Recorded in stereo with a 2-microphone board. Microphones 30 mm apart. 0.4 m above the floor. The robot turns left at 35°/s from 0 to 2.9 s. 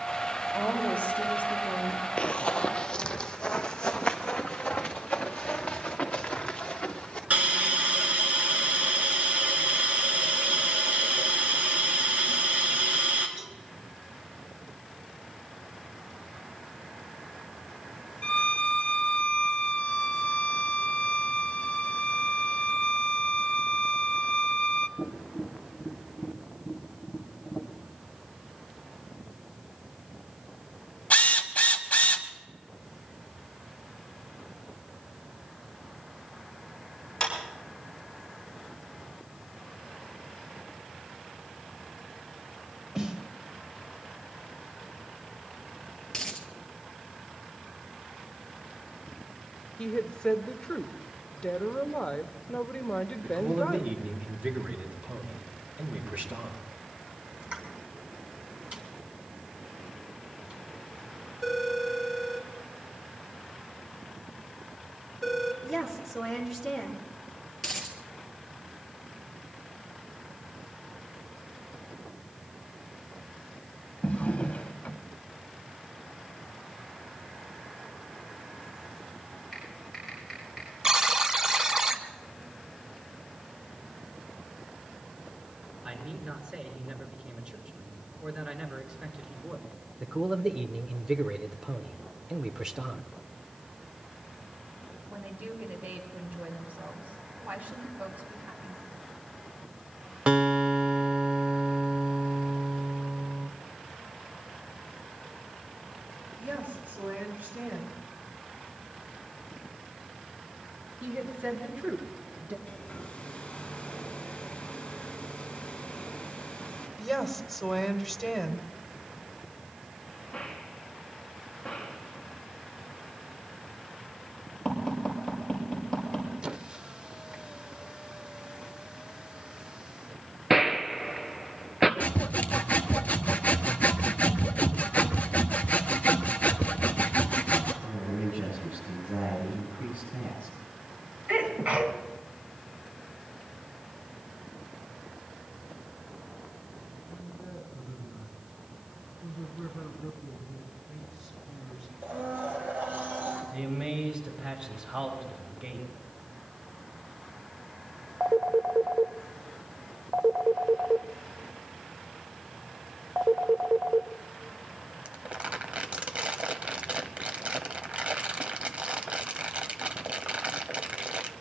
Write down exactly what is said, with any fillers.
Oh, yes, that is the point. He had said the truth. Dead or alive, nobody minded Ben dying. The cool of the evening invigorated the pony, and we pushed on. Yes, so I understand. I need not say he never became a churchman, or that I never expected he would. The cool of the evening invigorated the pony, and we pushed on. When they do get a day to enjoy themselves, why shouldn't folks be happy? Yes, so I understand. He had said the truth. De Yes, so I understand. Winchester's anxiety increased fast. The amazed Apaches halted and gaped.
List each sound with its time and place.
0.5 s a woman speaking: 95° left, 5.5 m; by 2.1 s 45° left, 5.5 m
2.2 s running footsteps: 40° left (ahead or behind), 0.5 m; by 7.2 s 30° left (ahead or behind), 4 m
7.3 s a hiss: 60° right (ahead or behind), 2.5 m
13.4 s a cowbell: 20° right (ahead or behind), 2.5 m
18.2 s a violin: 40° left (ahead or behind), 0.5 m
25.0 s tapping: 10° right (ahead or behind), 2 m
31.1 s a drill: 55° left (ahead or behind), 1.5 m
37.2 s a clap: 15° left (ahead or behind), 8 m
43.0 s a snare drum: 25° right (ahead or behind), 1.1 m
46.1 s a dropped coin: 20° left (ahead or behind), 1.8 m
49.8 s a woman speaking: 30° left (ahead or behind), 0.9 m
53.2 s a man speaking: 60° right (ahead or behind), 3 m
57.4 s a pop: 40° right (ahead or behind), 3 m
61.4 s a phone ringing: 10° right (ahead or behind), 2 m
65.6 s a woman speaking: 10° right (ahead or behind), 4.5 m
67.6 s a dropped coin: centre (ahead or behind), 4.5 m
74.0 s a drawer: 45° left (ahead or behind), 0.6 m
79.5 s typing on a keyboard: 10° right (ahead or behind), 10 m
80.8 s a buzzer: 20° right (ahead or behind), 1.1 m
85.8 s a man speaking: 35° right (ahead or behind), 4.5 m
90.0 s a man speaking: 20° right (ahead or behind), 0.8 m
95.1 s a woman speaking: 65° right (ahead or behind), 3.5 m
100.3 s a guitar: 40° right (ahead or behind), 0.9 m
106.3 s a woman speaking: 75° right (ahead or behind), 5.5 m
111.0 s a woman speaking: 65° right (ahead or behind), 3 m
112.7 s a hair dryer: 40° left (ahead or behind), 5.5 m
117.0 s a woman speaking: 5° left (ahead or behind), 1.6 m
120.3 s a gunshot: 15° left (ahead or behind), 4.5 m
124.7 s tapping: 10° left (ahead or behind), 6.5 m
126.4 s a squeak: 30° right (ahead or behind), 0.5 m
130.5 s a gunshot: 10° right (ahead or behind), 1.3 m
132.0 s sawing: 55° left (ahead or behind), 1.2 m
137.8 s a man speaking: 80° right, 8 m
141.3 s a sneeze: 50° right (ahead or behind), 4 m
147.0 s a man speaking: 20° right (ahead or behind), 6 m
152.0 s a blender: 80° right, 5 m
153.5 s a man speaking: 30° right (ahead or behind), 5 m
158.2 s a phone ringing: 40° right (ahead or behind), 0.8 m
165.1 s crumpling: 50° right (ahead or behind), 1.0 m